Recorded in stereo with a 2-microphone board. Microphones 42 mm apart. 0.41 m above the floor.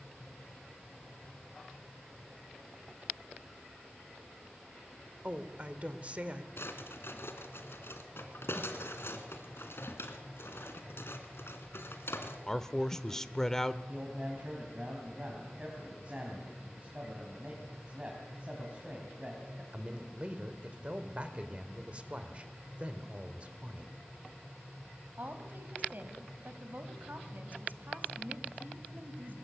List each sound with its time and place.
5.2 s a woman speaking: 35° right (ahead or behind), 1.2 m
6.6 s a drawer: 75° left (ahead or behind), 2 m
12.5 s a man speaking: 15° left (ahead or behind), 0.9 m
13.9 s a man speaking: 30° right (ahead or behind), 3 m
19.7 s a man speaking: 30° right (ahead or behind), 1.7 m
25.2 s a woman speaking: 50° right (ahead or behind), 2 m